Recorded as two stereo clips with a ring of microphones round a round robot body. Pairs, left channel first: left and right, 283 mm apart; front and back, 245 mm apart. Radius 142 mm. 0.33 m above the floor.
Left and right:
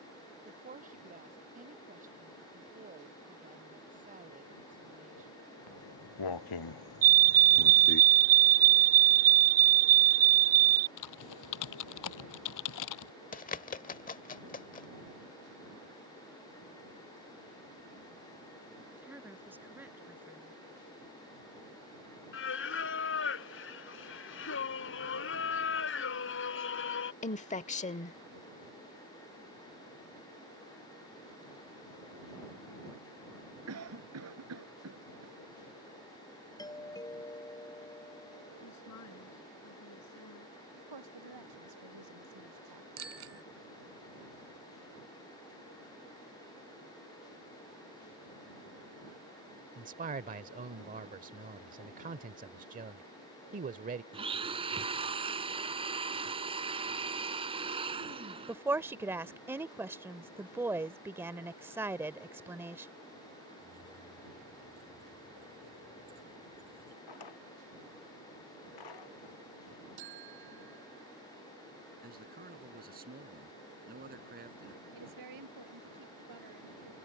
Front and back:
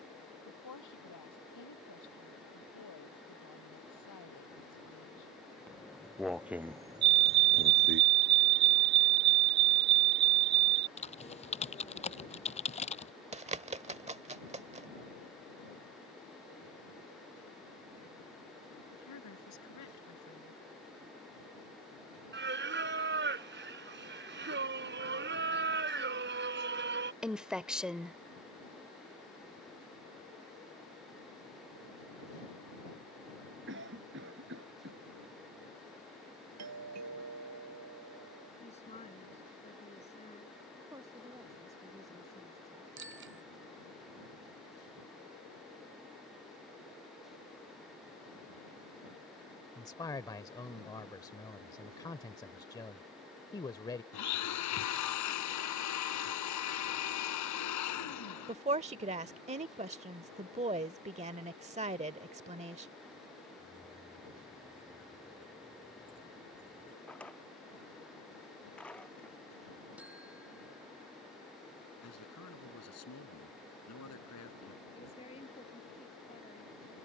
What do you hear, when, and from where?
0.5 s a woman speaking: 25° right
5.7 s footsteps: 85° left; by 8.0 s 145° left
7.0 s a fire alarm: 140° right
11.0 s typing on a keyboard: 65° left
13.3 s a bird: 135° left
18.9 s a woman speaking: 5° right
22.3 s singing: 135° left
27.2 s a woman speaking: 95° left
33.7 s a cough: 130° right
36.6 s a doorbell: 165° left
38.6 s a woman speaking: 65° left
40.8 s a woman speaking: 100° right
43.0 s a bicycle bell: 135° right
49.8 s a man speaking: 60° right
54.1 s a blender: 20° right
58.5 s a woman speaking: 160° right
63.6 s keys jangling: 125° right
67.1 s a drawer: 85° left
70.0 s a buzzer: 95° right
72.0 s a man speaking: 30° right
74.9 s a woman speaking: 70° right